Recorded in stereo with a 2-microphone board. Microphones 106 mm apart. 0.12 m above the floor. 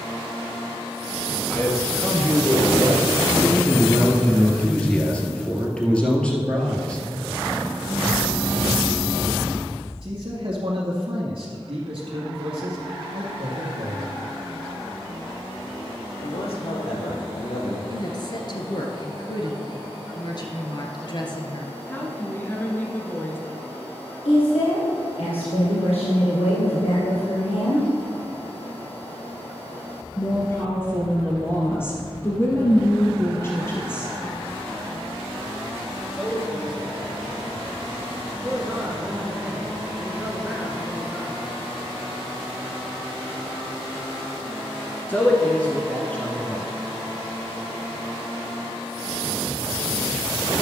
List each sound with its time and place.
1.5 s a man speaking: 25° left (ahead or behind), 1.9 m; by 3.2 s 40° right (ahead or behind), 2.0 m
3.3 s a man speaking: 10° left (ahead or behind), 2 m
10.0 s a man speaking: 55° right (ahead or behind), 2 m
16.2 s a man speaking: 65° left (ahead or behind), 2.5 m
17.9 s a woman speaking: 45° left (ahead or behind), 1.9 m
21.9 s a woman speaking: 20° left (ahead or behind), 2 m
24.2 s a woman speaking: 60° left (ahead or behind), 3.5 m
30.2 s a woman speaking: 25° left (ahead or behind), 2 m
36.1 s a man speaking: 5° right (ahead or behind), 2.5 m
38.4 s a man speaking: 10° right (ahead or behind), 1.6 m
45.1 s a man speaking: 15° left (ahead or behind), 1.2 m